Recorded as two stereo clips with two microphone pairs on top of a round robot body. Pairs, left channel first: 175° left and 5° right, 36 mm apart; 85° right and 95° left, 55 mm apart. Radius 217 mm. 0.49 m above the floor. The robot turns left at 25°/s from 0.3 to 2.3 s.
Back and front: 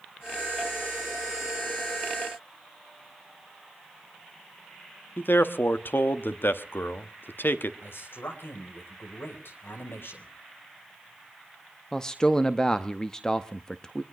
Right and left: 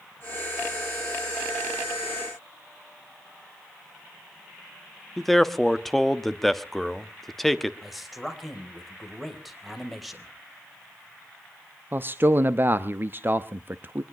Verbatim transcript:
He therefore told the deaf girl to take it. I struck in with great animation. While strolling about, he reached often for twi-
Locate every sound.
5.2 s a man speaking: 175° right, 1.2 m
7.8 s a man speaking: 175° right, 3 m
11.9 s a man speaking: 95° left, 1.0 m